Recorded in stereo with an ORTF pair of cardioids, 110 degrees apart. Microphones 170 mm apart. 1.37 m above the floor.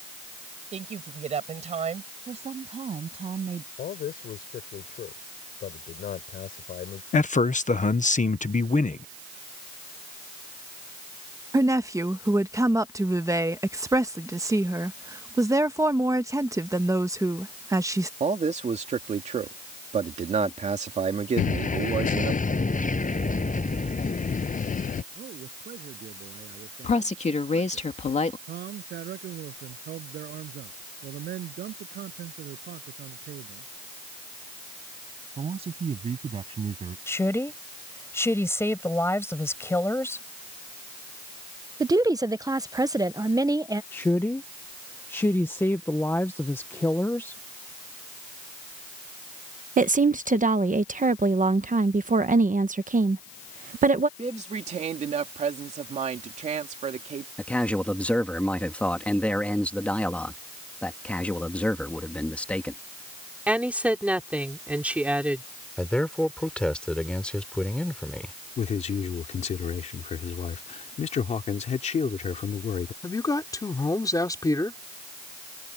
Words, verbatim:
Think you can get up in time? For some time, Tom made... All this was strictly true, but it did not pacify me. At first, the Huns seemed to be winning. Her nephew, who had come up to Vevey expressly to see her, was therefore more attentive than those who, as she... All this was strictly true, but it did not pacify McGinley, who was in a... Oh, with pleasure, dear boy. The prosecutor raised her politely. Tom, Sadrak, and Wilson held their arms up, while the men dumped the contents of their pockets on the table. Philosophy of reproduction reserved. Should he? Should he save the lives of his killers? The duties of the class president are many and... Should he? Should he save the lives of his killers? It seemed to Dolly a terribly long time before any answer came. But it was... Bibbs retained enough presence of mind to transfer the cape... A casual observer might have thought, and there ends the dialogue. That casual observer would have been mistaken. Annie said nothing, and she added, I therefore protested against his putting in for me. With his usual consideration for his wife, Mister Hawkins had shielded her from the worry. Have you got two homes? Asked Peter.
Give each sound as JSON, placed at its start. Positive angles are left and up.
{"t": 0.7, "sound": "a woman speaking", "azimuth_deg": -40}
{"t": 2.3, "sound": "a woman speaking", "azimuth_deg": -35}
{"t": 3.8, "sound": "a man speaking", "azimuth_deg": 60}
{"t": 7.1, "sound": "a man speaking", "azimuth_deg": 50}
{"t": 11.5, "sound": "a woman speaking", "azimuth_deg": -20}
{"t": 18.2, "sound": "a man speaking", "azimuth_deg": -45}
{"t": 21.4, "sound": "an explosion", "azimuth_deg": 50}
{"t": 25.1, "sound": "a man speaking", "azimuth_deg": -55}
{"t": 26.8, "sound": "a woman speaking", "azimuth_deg": 40}
{"t": 28.5, "sound": "a man speaking", "azimuth_deg": -65}
{"t": 35.4, "sound": "a man speaking", "azimuth_deg": -35}
{"t": 37.1, "sound": "a woman speaking", "azimuth_deg": 15}
{"t": 41.8, "sound": "a woman speaking", "azimuth_deg": -20}
{"t": 43.9, "sound": "a woman speaking", "azimuth_deg": 15}
{"t": 49.8, "sound": "a woman speaking", "azimuth_deg": -50}
{"t": 54.2, "sound": "a woman speaking", "azimuth_deg": -45}
{"t": 57.4, "sound": "a man speaking", "azimuth_deg": 10}
{"t": 63.5, "sound": "a woman speaking", "azimuth_deg": -10}
{"t": 65.8, "sound": "a man speaking", "azimuth_deg": 5}
{"t": 68.6, "sound": "a man speaking", "azimuth_deg": 45}
{"t": 73.0, "sound": "a man speaking", "azimuth_deg": 20}